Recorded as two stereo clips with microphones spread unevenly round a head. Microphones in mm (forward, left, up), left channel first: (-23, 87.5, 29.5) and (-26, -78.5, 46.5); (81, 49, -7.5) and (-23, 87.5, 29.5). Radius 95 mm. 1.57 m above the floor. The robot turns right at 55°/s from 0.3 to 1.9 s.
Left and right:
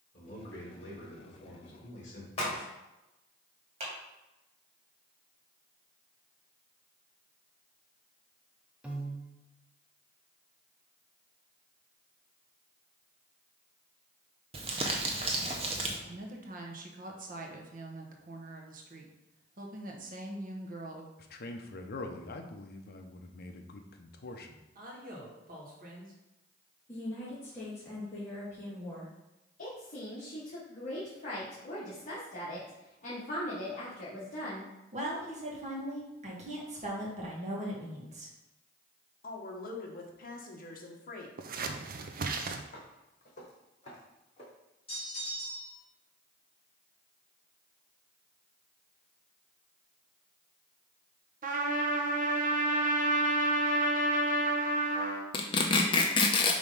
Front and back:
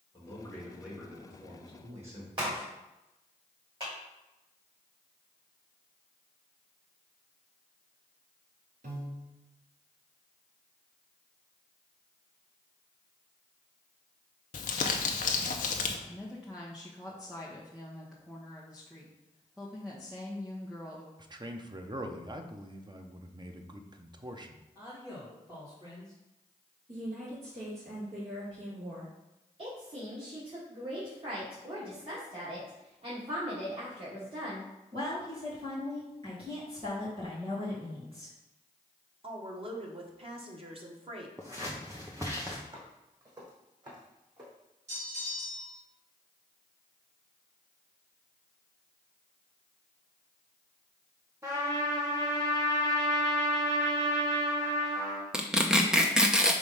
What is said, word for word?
The low-grade labor that performs only simple. Another time she caught sight of him at the corner of the street, helping that same young girl. If trained for it early, I believe I would have made a good contortion. Adieu, false friends. The United States and the European War. It seems she took great fright or disgust at it, and vomited after it was done. Well, he said finally, I can't spell it, but I know what it means. All were loaded with passengers and freight.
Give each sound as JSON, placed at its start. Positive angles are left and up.
{"t": 0.1, "sound": "a man speaking", "azimuth_deg": 45, "distance_m": 2.5}
{"t": 2.4, "sound": "a crack", "azimuth_deg": 145, "distance_m": 2.5}
{"t": 3.8, "sound": "a clap", "azimuth_deg": -140, "distance_m": 2.5}
{"t": 8.8, "sound": "a piano", "azimuth_deg": -175, "distance_m": 1.0}
{"t": 14.5, "sound": "crumpling", "azimuth_deg": -40, "distance_m": 0.6}
{"t": 16.1, "sound": "a woman speaking", "azimuth_deg": -125, "distance_m": 1.0}
{"t": 21.2, "sound": "a man speaking", "azimuth_deg": 120, "distance_m": 0.8}
{"t": 24.8, "sound": "a man speaking", "azimuth_deg": -125, "distance_m": 2.0}
{"t": 26.9, "sound": "a woman speaking", "azimuth_deg": 165, "distance_m": 2.0}
{"t": 29.6, "sound": "a woman speaking", "azimuth_deg": 135, "distance_m": 1.8}
{"t": 34.9, "sound": "a woman speaking", "azimuth_deg": -140, "distance_m": 1.9}
{"t": 39.2, "sound": "a woman speaking", "azimuth_deg": 125, "distance_m": 1.3}
{"t": 41.4, "sound": "scissors", "azimuth_deg": -125, "distance_m": 0.6}
{"t": 42.7, "sound": "footsteps", "azimuth_deg": 130, "distance_m": 3.0}
{"t": 44.9, "sound": "a bell", "azimuth_deg": 145, "distance_m": 3.0}
{"t": 51.4, "sound": "a trumpet", "azimuth_deg": -130, "distance_m": 1.0}
{"t": 55.3, "sound": "tearing paper", "azimuth_deg": 130, "distance_m": 0.6}